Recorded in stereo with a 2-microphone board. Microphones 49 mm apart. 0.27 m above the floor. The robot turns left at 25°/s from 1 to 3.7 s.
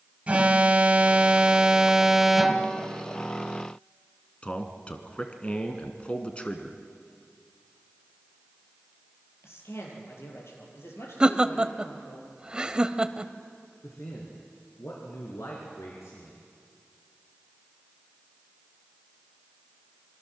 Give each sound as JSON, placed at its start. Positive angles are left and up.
{"t": 0.3, "sound": "an alarm", "azimuth_deg": -140, "distance_m": 0.9}
{"t": 4.4, "sound": "a man speaking", "side_deg": 25, "distance_m": 2.5}
{"t": 9.4, "sound": "a man speaking", "side_deg": 60, "distance_m": 7.0}
{"t": 11.2, "sound": "laughter", "side_deg": -20, "distance_m": 0.9}
{"t": 13.8, "sound": "a man speaking", "side_deg": 65, "distance_m": 4.5}